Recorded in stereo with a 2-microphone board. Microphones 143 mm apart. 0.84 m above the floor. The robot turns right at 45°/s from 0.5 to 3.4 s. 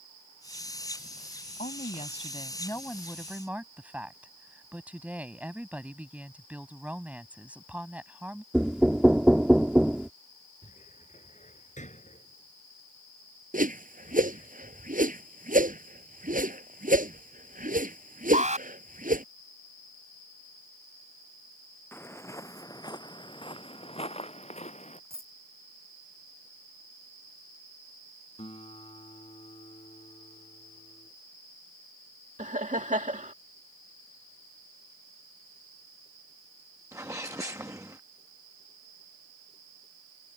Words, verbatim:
Only yesterday, no one would have remarked the fact, but today everybody began to build romances upon that harm.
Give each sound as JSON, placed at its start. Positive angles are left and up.
{"t": 1.6, "sound": "a woman speaking", "azimuth_deg": 110}
{"t": 8.5, "sound": "knocking", "side_deg": -5}
{"t": 10.6, "sound": "a cupboard door", "side_deg": 65}
{"t": 13.5, "sound": "a whoosh", "side_deg": -80}
{"t": 18.3, "sound": "an alarm", "side_deg": -55}
{"t": 21.9, "sound": "footsteps", "side_deg": 15}
{"t": 25.1, "sound": "a dropped coin", "side_deg": -45}
{"t": 28.4, "sound": "a guitar", "side_deg": 45}
{"t": 32.4, "sound": "laughter", "side_deg": -65}
{"t": 36.9, "sound": "a sneeze", "side_deg": -20}